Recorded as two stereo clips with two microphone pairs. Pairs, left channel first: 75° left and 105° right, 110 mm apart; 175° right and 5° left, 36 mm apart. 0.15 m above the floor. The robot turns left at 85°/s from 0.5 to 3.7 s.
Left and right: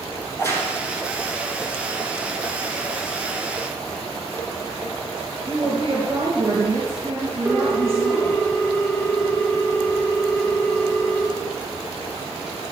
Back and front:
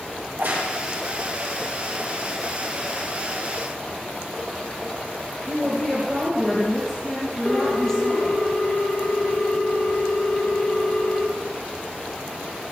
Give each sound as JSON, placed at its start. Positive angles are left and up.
{"t": 0.2, "sound": "a crack", "azimuth_deg": 10, "distance_m": 4.5}
{"t": 5.5, "sound": "a woman speaking", "azimuth_deg": -100, "distance_m": 3.0}
{"t": 7.5, "sound": "a ringtone", "azimuth_deg": 150, "distance_m": 2.0}